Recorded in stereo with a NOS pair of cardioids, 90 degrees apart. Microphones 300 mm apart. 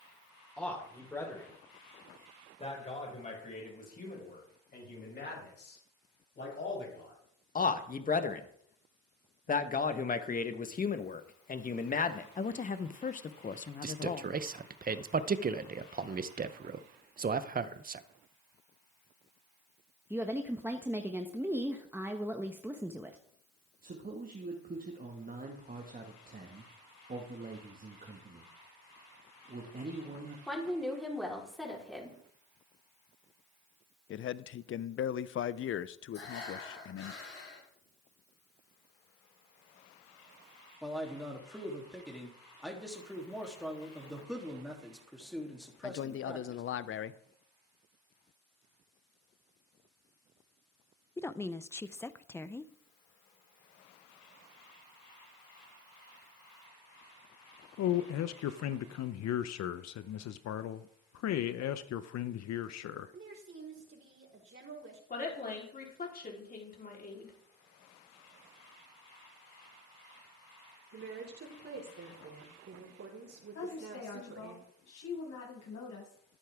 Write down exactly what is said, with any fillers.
Ah, ye brethren, that God whom I created was human work and human madness, like all the gods. Ah, ye brethren, that God whom I created was human work and human madness. I want to have him first, of course, and not at all. Sister Teresa depends particularly upon Miss Devereaux, so I've heard, sir. If you have any complaint to make against me, I will at least listen to it. Suppose you would put it on nine parts out of ten of the ladies in company. Would anyone... One who knew him well said of him. It had taken barely five years to accomplish an end. While I do not approve of picketing, I disapprove more strongly of the hoodlum methods pursued in suppressing... I joined the others in the library. You don't mean as chief secretary? Oh, ask your friend to come here, sir, said Missus Bartle. Pray, ask your friend here, sir. There seems to be a general wish... But at length, reflection came to my aid. The marriage took place, therefore, in accordance with the statutes. She will not incommode us.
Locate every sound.
0.6 s a man speaking: 5° left, 4.5 m; by 7.2 s 40° left, 8.5 m
7.5 s a man speaking: 30° left, 1.3 m
12.4 s a woman speaking: 30° left, 0.9 m
13.8 s a man speaking: 30° right, 0.7 m
20.1 s a woman speaking: 5° right, 1.0 m
23.8 s a man speaking: 30° right, 1.7 m
30.5 s a woman speaking: straight ahead, 4 m
34.1 s a man speaking: 45° left, 0.5 m
36.1 s breathing: 50° left, 4 m
40.8 s a man speaking: straight ahead, 3 m
45.8 s a man speaking: 45° left, 0.6 m
51.2 s a woman speaking: 10° left, 0.7 m
57.8 s a man speaking: 60° left, 0.7 m
63.1 s a woman speaking: 40° right, 4.5 m
65.1 s a woman speaking: 30° left, 4 m
70.9 s a woman speaking: 50° right, 4 m
73.5 s a woman speaking: 60° left, 7.5 m